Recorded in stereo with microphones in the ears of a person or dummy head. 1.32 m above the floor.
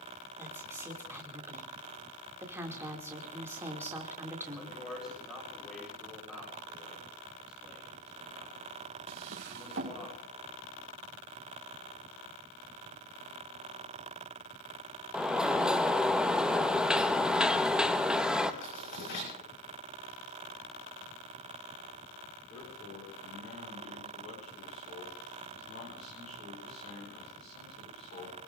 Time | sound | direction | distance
0.4 | a woman speaking | 20° right (ahead or behind) | 1.8 m
4.5 | a man speaking | centre (ahead or behind) | 6 m
9.1 | a drawer | 65° right (ahead or behind) | 1.5 m
15.1 | a sliding door | centre (ahead or behind) | 0.7 m
18.6 | writing | 60° left (ahead or behind) | 7 m
22.5 | a man speaking | 35° left (ahead or behind) | 10 m